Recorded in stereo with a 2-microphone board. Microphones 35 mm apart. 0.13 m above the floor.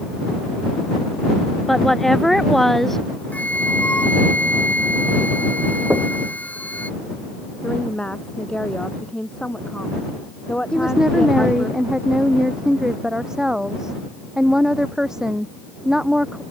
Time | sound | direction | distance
1.7 | a woman speaking | 10° left (ahead or behind) | ?
3.3 | a flute | 50° left (ahead or behind) | ?
5.9 | knocking | 75° right (ahead or behind) | ?
7.6 | a woman speaking | 30° left (ahead or behind) | ?
10.7 | a woman speaking | 15° right (ahead or behind) | ?